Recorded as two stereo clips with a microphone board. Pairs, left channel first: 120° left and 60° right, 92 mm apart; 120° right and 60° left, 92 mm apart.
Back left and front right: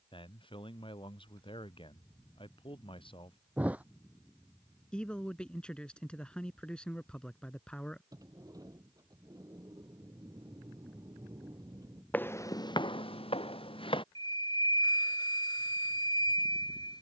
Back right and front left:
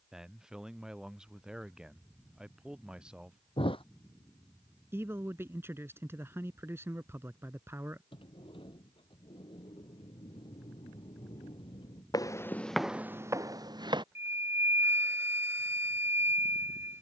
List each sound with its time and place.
0.1 s a man speaking: 145° left; by 3.4 s 140° left
3.6 s a thud: 135° right
4.9 s a man speaking: 55° left
8.1 s a sliding door: 105° right
12.1 s footsteps: 170° right; by 14.0 s 100° left
14.2 s a flute: 115° left